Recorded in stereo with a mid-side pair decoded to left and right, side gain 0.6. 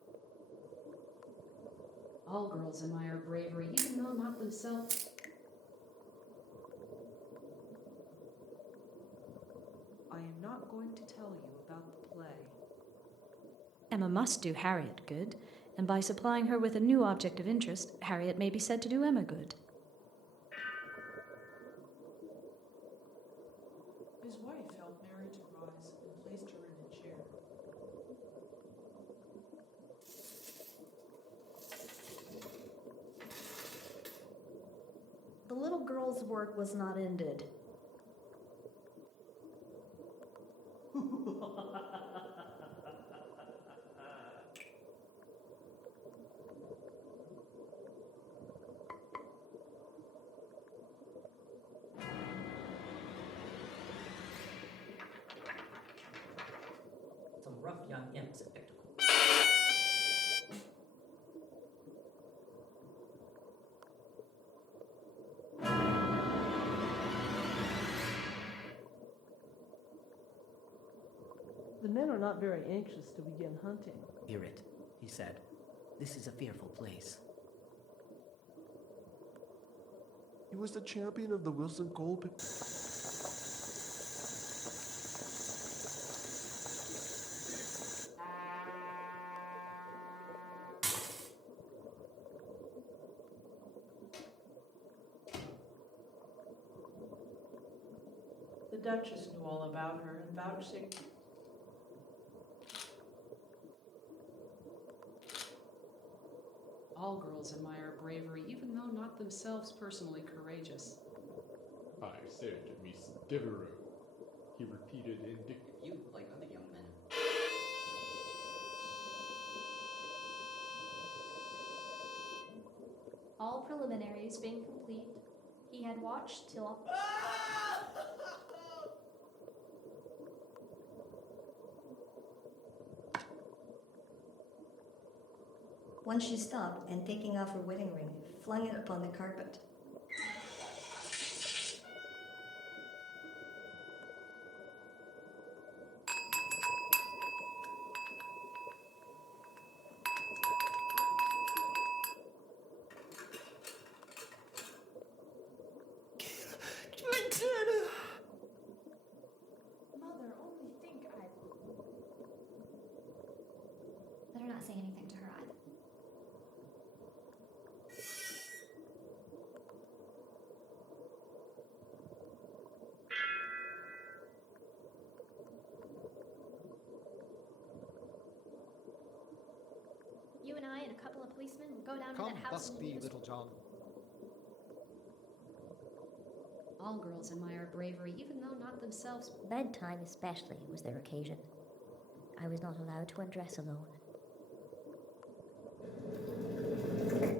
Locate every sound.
2.3 s a woman speaking: 5° left, 2 m
3.8 s a camera shutter: 65° right, 1.4 m
5.2 s a finger snap: 60° left, 0.7 m
10.1 s a woman speaking: 55° left, 1.4 m
13.9 s a woman speaking: 30° right, 0.6 m
20.5 s a bell: 25° left, 5 m
24.2 s a woman speaking: 45° left, 2.5 m
30.0 s a dropped coin: 10° right, 2.5 m
35.5 s a woman speaking: 25° left, 1.4 m
40.9 s laughter: 25° left, 1.3 m
44.5 s a finger snap: 30° left, 4 m
48.9 s frying: 20° left, 0.7 m
51.9 s a chime: 65° left, 0.9 m
55.0 s a rattle: 20° left, 3 m
57.4 s a man speaking: 50° right, 1.9 m
59.0 s a violin: 50° left, 0.5 m
60.5 s a snare drum: 15° left, 3 m
65.6 s a chime: 15° left, 3 m
71.8 s a woman speaking: 60° left, 0.5 m
74.3 s a man speaking: 60° left, 0.8 m
80.5 s a man speaking: 25° right, 0.5 m
82.4 s boiling: straight ahead, 0.8 m
88.2 s a trumpet: 10° left, 5 m
90.8 s dishes clattering: 30° right, 3.5 m
94.1 s a microwave: 60° left, 2.5 m
98.7 s a woman speaking: 5° right, 4 m
100.9 s a camera shutter: 55° left, 1.5 m
107.0 s a woman speaking: 15° left, 2 m
112.0 s a man speaking: 45° left, 0.9 m
115.7 s a man speaking: 5° left, 3.5 m
117.1 s a violin: 30° left, 1.6 m
123.4 s a woman speaking: 20° right, 1.4 m
126.8 s crying: 40° left, 2.5 m
133.1 s chopping: 40° right, 0.6 m
136.1 s a woman speaking: 40° left, 2.5 m
140.1 s a running tap: 20° left, 4 m
141.8 s a trumpet: 35° left, 4 m
146.1 s a doorbell: 20° right, 0.7 m
152.9 s a dropped coin: 50° left, 2.5 m
156.2 s a sneeze: 10° right, 0.6 m
159.9 s a woman speaking: 40° left, 2.5 m
164.3 s a woman speaking: 60° right, 1.9 m
167.9 s a squeak: 5° right, 4 m
173.1 s a bell: 20° right, 2.5 m
180.4 s a woman speaking: straight ahead, 1.5 m
182.1 s a man speaking: 55° left, 0.6 m
186.8 s a woman speaking: 15° right, 1.3 m
189.4 s a woman speaking: straight ahead, 0.7 m
195.8 s boiling: 45° left, 3 m